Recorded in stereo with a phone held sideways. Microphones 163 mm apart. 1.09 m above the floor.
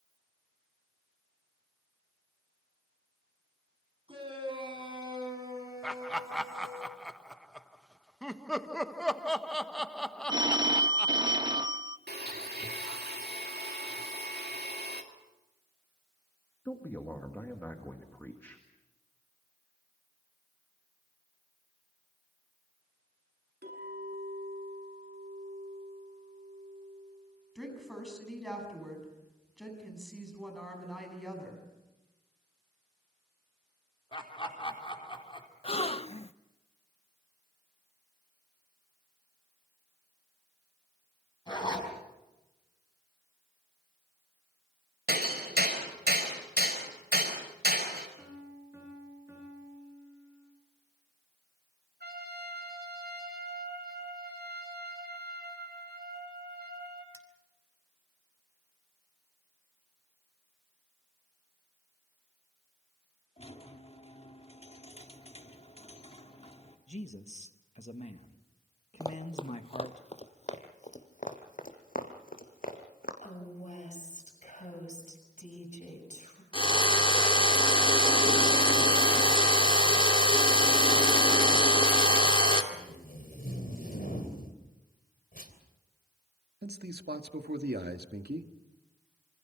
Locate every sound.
4.1 s a shout: 35° right (ahead or behind), 8.5 m; by 6.8 s 15° right (ahead or behind), 9.5 m
5.8 s laughter: 5° left (ahead or behind), 1.1 m
10.3 s a phone ringing: 25° right (ahead or behind), 0.9 m
12.1 s a blender: 80° right, 2.5 m
16.6 s a man speaking: 15° left (ahead or behind), 1.9 m
23.6 s a clink: 80° right, 9 m
27.6 s a woman speaking: centre (ahead or behind), 7.5 m
34.1 s laughter: 30° left (ahead or behind), 4 m
35.6 s a gasp: 40° left (ahead or behind), 0.6 m
41.5 s a zipper: 30° left (ahead or behind), 5.5 m
45.1 s hammering: 75° right (ahead or behind), 5.5 m
48.2 s a piano: 15° right (ahead or behind), 8.5 m
52.0 s a trumpet: 85° right, 4.5 m
57.1 s cutlery clinking: 15° left (ahead or behind), 3 m
63.4 s a squeak: 40° left (ahead or behind), 1.8 m
66.9 s a man speaking: 45° left (ahead or behind), 1.6 m
69.0 s running footsteps: 20° left (ahead or behind), 1.4 m; by 73.1 s 65° left (ahead or behind), 3.5 m
73.2 s a woman speaking: 50° left (ahead or behind), 7 m
76.5 s a drill: 30° left (ahead or behind), 2.5 m
82.7 s tape being pulled: 60° left (ahead or behind), 3 m
86.6 s a man speaking: 80° right, 1.5 m